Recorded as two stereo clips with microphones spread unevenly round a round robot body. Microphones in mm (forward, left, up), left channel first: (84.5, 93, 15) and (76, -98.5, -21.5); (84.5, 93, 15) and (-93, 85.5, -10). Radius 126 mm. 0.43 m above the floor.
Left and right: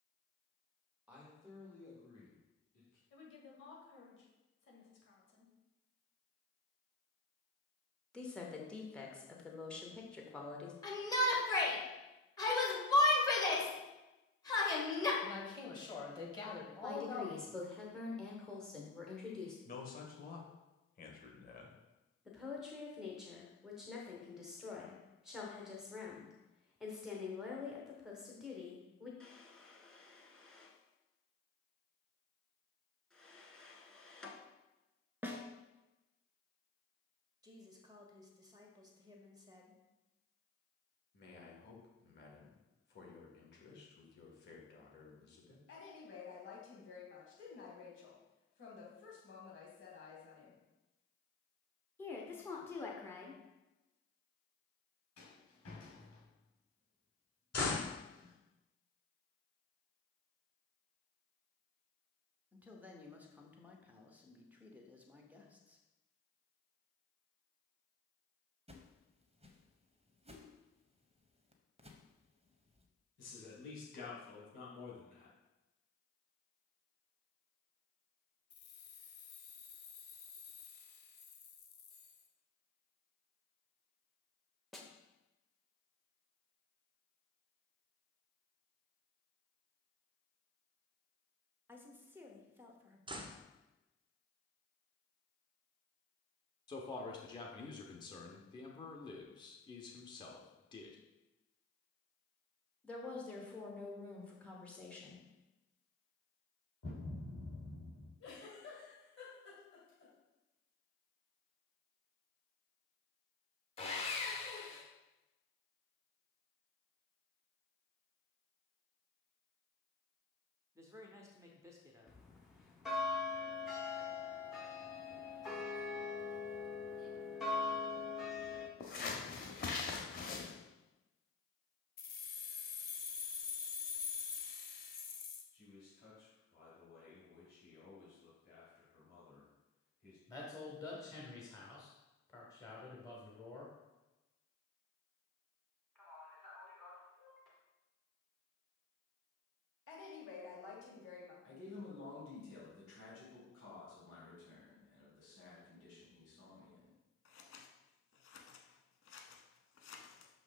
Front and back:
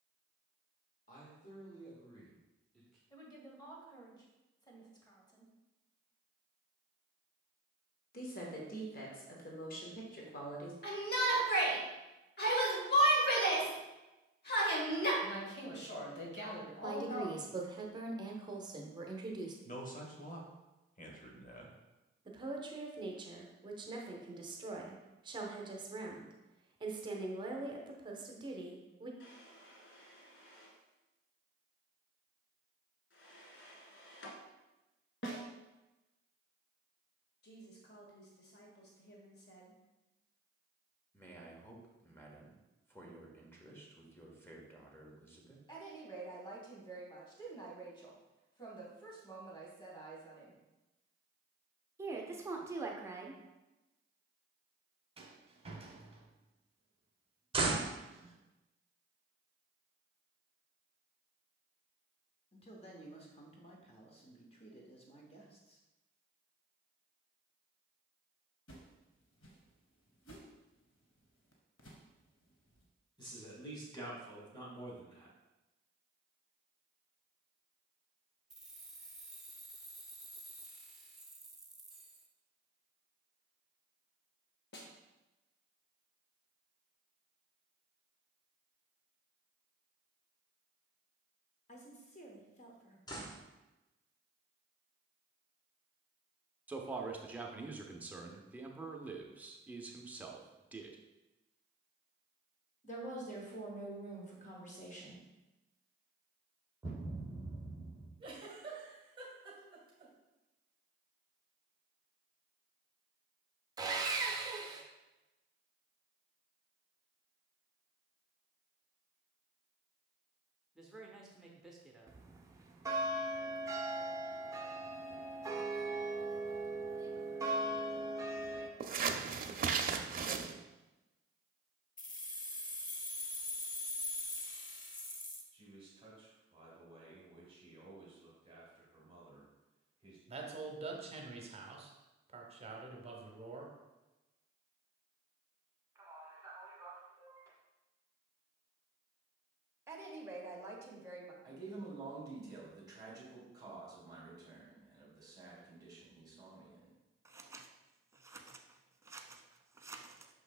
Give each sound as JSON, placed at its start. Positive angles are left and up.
{"t": 1.1, "sound": "a man speaking", "azimuth_deg": -25, "distance_m": 1.8}
{"t": 3.1, "sound": "a woman speaking", "azimuth_deg": 75, "distance_m": 2.0}
{"t": 8.1, "sound": "a woman speaking", "azimuth_deg": -5, "distance_m": 1.1}
{"t": 10.8, "sound": "a shout", "azimuth_deg": 15, "distance_m": 2.0}
{"t": 15.2, "sound": "a man speaking", "azimuth_deg": 15, "distance_m": 2.0}
{"t": 16.8, "sound": "a woman speaking", "azimuth_deg": -170, "distance_m": 0.9}
{"t": 19.6, "sound": "a man speaking", "azimuth_deg": 45, "distance_m": 1.5}
{"t": 22.2, "sound": "a woman speaking", "azimuth_deg": -160, "distance_m": 0.8}
{"t": 29.2, "sound": "a drawer", "azimuth_deg": 5, "distance_m": 1.3}
{"t": 35.2, "sound": "a snare drum", "azimuth_deg": -10, "distance_m": 1.2}
{"t": 37.4, "sound": "a woman speaking", "azimuth_deg": -35, "distance_m": 1.4}
{"t": 41.1, "sound": "a man speaking", "azimuth_deg": 85, "distance_m": 1.7}
{"t": 45.7, "sound": "a woman speaking", "azimuth_deg": 70, "distance_m": 2.5}
{"t": 52.0, "sound": "a woman speaking", "azimuth_deg": 175, "distance_m": 0.8}
{"t": 55.2, "sound": "a rattle", "azimuth_deg": 130, "distance_m": 1.7}
{"t": 57.5, "sound": "a door slam", "azimuth_deg": 140, "distance_m": 1.3}
{"t": 62.5, "sound": "a man speaking", "azimuth_deg": -40, "distance_m": 0.9}
{"t": 68.7, "sound": "a whoosh", "azimuth_deg": -35, "distance_m": 0.8}
{"t": 73.2, "sound": "a man speaking", "azimuth_deg": 70, "distance_m": 3.0}
{"t": 78.5, "sound": "keys jangling", "azimuth_deg": 105, "distance_m": 0.9}
{"t": 84.7, "sound": "a snare drum", "azimuth_deg": -10, "distance_m": 1.0}
{"t": 91.7, "sound": "a woman speaking", "azimuth_deg": -35, "distance_m": 0.9}
{"t": 93.1, "sound": "a door slam", "azimuth_deg": -65, "distance_m": 0.6}
{"t": 96.7, "sound": "a man speaking", "azimuth_deg": 145, "distance_m": 0.7}
{"t": 102.8, "sound": "a woman speaking", "azimuth_deg": -10, "distance_m": 1.5}
{"t": 106.8, "sound": "a thud", "azimuth_deg": 105, "distance_m": 3.5}
{"t": 108.2, "sound": "a giggle", "azimuth_deg": 130, "distance_m": 2.5}
{"t": 113.8, "sound": "sawing", "azimuth_deg": 145, "distance_m": 0.9}
{"t": 120.8, "sound": "a man speaking", "azimuth_deg": -110, "distance_m": 0.8}
{"t": 122.1, "sound": "a bell", "azimuth_deg": -155, "distance_m": 0.6}
{"t": 128.8, "sound": "scissors", "azimuth_deg": 150, "distance_m": 0.7}
{"t": 132.0, "sound": "keys jangling", "azimuth_deg": 45, "distance_m": 1.1}
{"t": 135.5, "sound": "a man speaking", "azimuth_deg": 140, "distance_m": 2.0}
{"t": 140.3, "sound": "a man speaking", "azimuth_deg": 170, "distance_m": 1.1}
{"t": 145.9, "sound": "a man speaking", "azimuth_deg": -160, "distance_m": 1.5}
{"t": 149.9, "sound": "a woman speaking", "azimuth_deg": 115, "distance_m": 1.4}
{"t": 151.4, "sound": "a man speaking", "azimuth_deg": 115, "distance_m": 3.0}
{"t": 157.2, "sound": "scissors", "azimuth_deg": 105, "distance_m": 0.8}